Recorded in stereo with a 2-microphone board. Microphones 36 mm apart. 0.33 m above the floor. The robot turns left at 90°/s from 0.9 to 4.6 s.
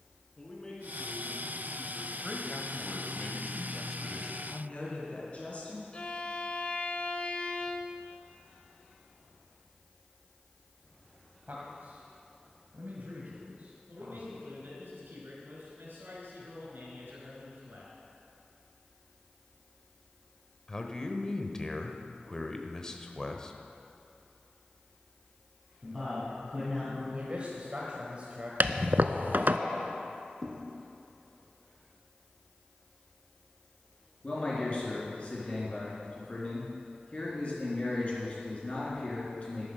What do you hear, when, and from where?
0.4 s a man speaking: 150° left, 3 m; by 2.1 s 40° left, 3 m
2.2 s a man speaking: 155° left, 1.4 m; by 4.4 s 40° right, 1.4 m
4.5 s a woman speaking: 30° left (ahead or behind), 3.5 m; by 5.8 s 40° left (ahead or behind), 3.5 m
5.9 s a violin: 35° left (ahead or behind), 0.9 m
11.5 s a man speaking: 50° right (ahead or behind), 1.7 m
13.9 s a man speaking: 75° right (ahead or behind), 4.5 m
20.7 s a man speaking: 20° left (ahead or behind), 0.9 m
25.8 s a man speaking: 10° right (ahead or behind), 3 m
27.1 s a man speaking: 35° right (ahead or behind), 1.4 m
28.6 s a toilet flushing: 60° right (ahead or behind), 0.5 m
30.4 s a thud: centre (ahead or behind), 1.8 m
34.2 s a man speaking: 40° left (ahead or behind), 3.5 m